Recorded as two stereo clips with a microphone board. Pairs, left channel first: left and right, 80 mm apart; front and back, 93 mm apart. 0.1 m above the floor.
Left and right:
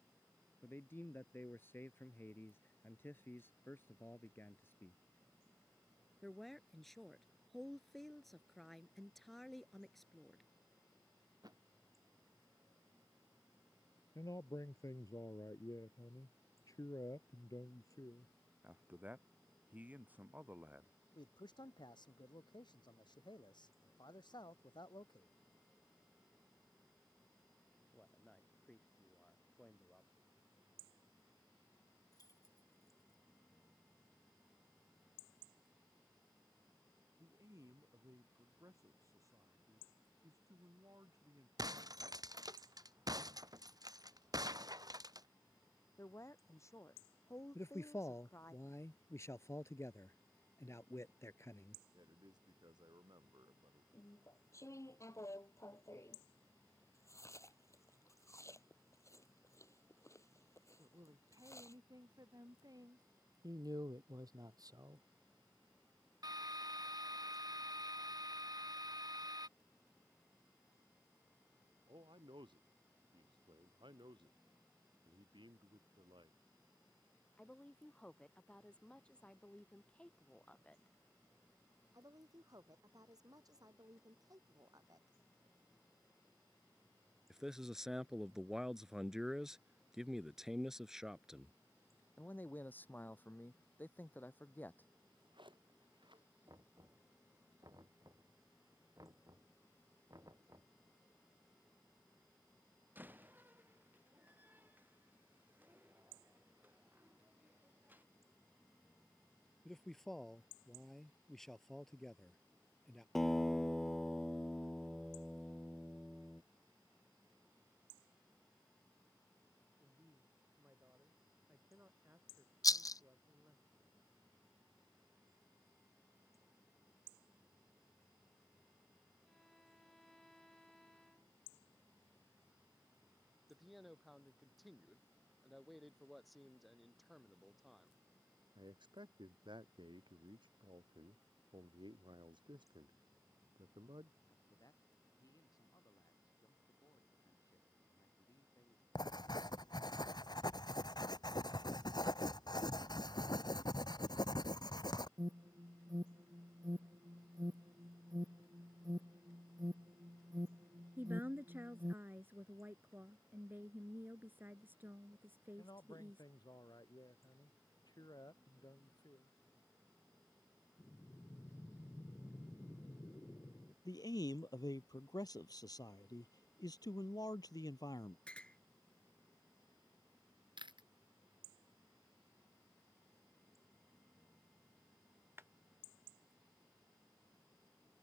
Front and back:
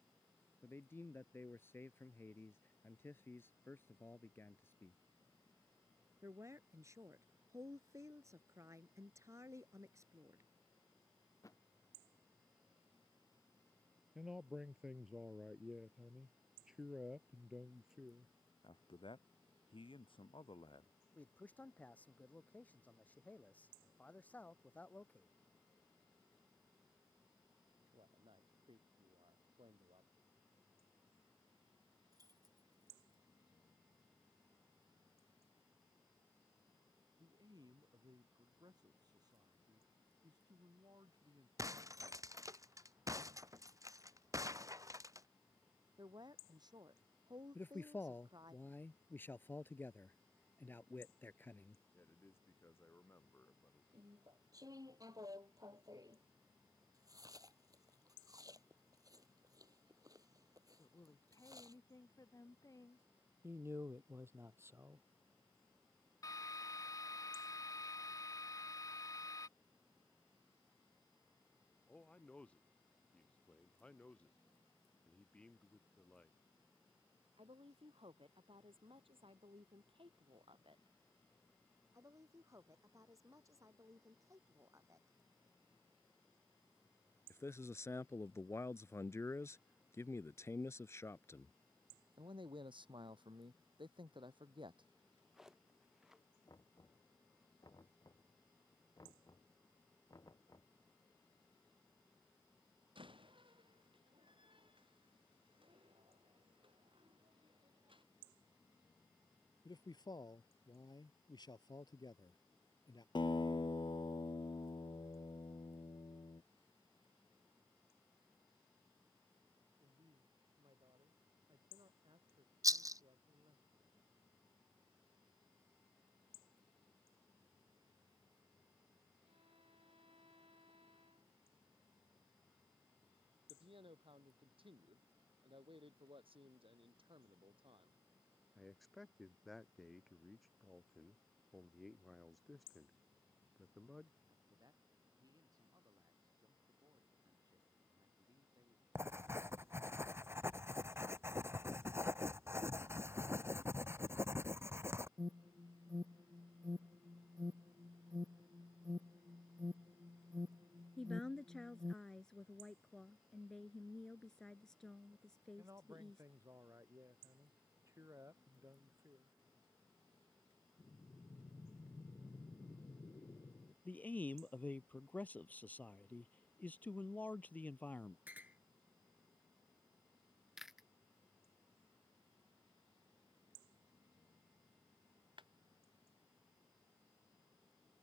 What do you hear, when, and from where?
0.6 s a man speaking: 45° left
6.2 s a woman speaking: 175° left
11.4 s a thud: 55° right
14.2 s a man speaking: 95° left
18.6 s a man speaking: 20° right
21.1 s a man speaking: 70° left
27.9 s a man speaking: 165° left
32.1 s keys jangling: 130° left
37.2 s a man speaking: 140° right
41.6 s breaking glass: 130° right
46.0 s a woman speaking: 140° left
47.5 s a man speaking: 55° left
51.9 s a man speaking: 65° right
53.9 s chewing: 135° left
60.8 s a woman speaking: 55° right
63.4 s a man speaking: 120° right
66.2 s a drill: 55° right
71.9 s a man speaking: 80° right
77.4 s a woman speaking: 165° left
81.9 s a woman speaking: 125° right
87.3 s a man speaking: 15° right
92.2 s a man speaking: 155° left
94.9 s a drawer: 95° right
96.5 s knocking: 50° right
103.0 s a door slam: 155° right
109.7 s a man speaking: 5° left
113.2 s a guitar: 5° left
119.8 s a woman speaking: 155° right
122.6 s a rattle: 130° left
129.2 s a violin: 175° left
133.5 s a man speaking: straight behind
138.6 s a man speaking: 90° right
144.3 s a man speaking: 130° left
148.9 s writing: 115° left
155.2 s an alarm: 130° right
161.0 s a woman speaking: 75° right
165.6 s a man speaking: 120° left
170.8 s breathing: 40° left
173.8 s a man speaking: 70° left
178.3 s a clink: 145° left
180.6 s chewing: 95° right
185.4 s a clap: 150° right